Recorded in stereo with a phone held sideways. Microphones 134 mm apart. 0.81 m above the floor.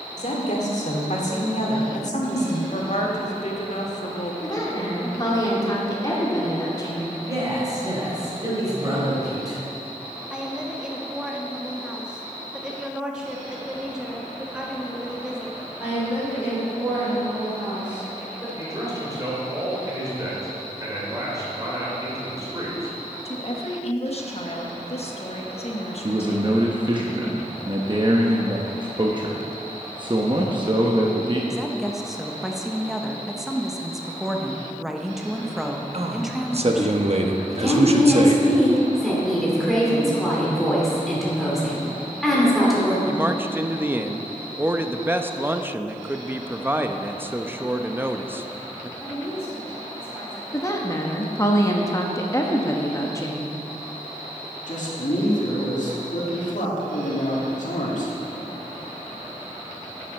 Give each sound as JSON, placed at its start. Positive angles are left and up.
{"t": 0.2, "sound": "a woman speaking", "side_deg": 55, "distance_m": 2.0}
{"t": 2.7, "sound": "a woman speaking", "side_deg": 55, "distance_m": 1.3}
{"t": 4.4, "sound": "a woman speaking", "side_deg": 30, "distance_m": 2.5}
{"t": 7.3, "sound": "a man speaking", "side_deg": -25, "distance_m": 3.5}
{"t": 10.3, "sound": "a woman speaking", "side_deg": -5, "distance_m": 1.6}
{"t": 15.8, "sound": "a woman speaking", "side_deg": -10, "distance_m": 3.0}
{"t": 18.6, "sound": "a man speaking", "side_deg": -25, "distance_m": 3.5}
{"t": 23.2, "sound": "a woman speaking", "side_deg": 45, "distance_m": 1.2}
{"t": 26.0, "sound": "a man speaking", "side_deg": -35, "distance_m": 0.8}
{"t": 31.5, "sound": "a woman speaking", "side_deg": 0, "distance_m": 0.8}
{"t": 35.9, "sound": "a man speaking", "side_deg": -45, "distance_m": 0.8}
{"t": 37.5, "sound": "a woman speaking", "side_deg": 0, "distance_m": 2.5}
{"t": 43.1, "sound": "a man speaking", "side_deg": -15, "distance_m": 0.5}
{"t": 49.0, "sound": "a woman speaking", "side_deg": 20, "distance_m": 2.0}
{"t": 50.5, "sound": "a woman speaking", "side_deg": 25, "distance_m": 0.9}
{"t": 54.7, "sound": "a man speaking", "side_deg": 60, "distance_m": 2.0}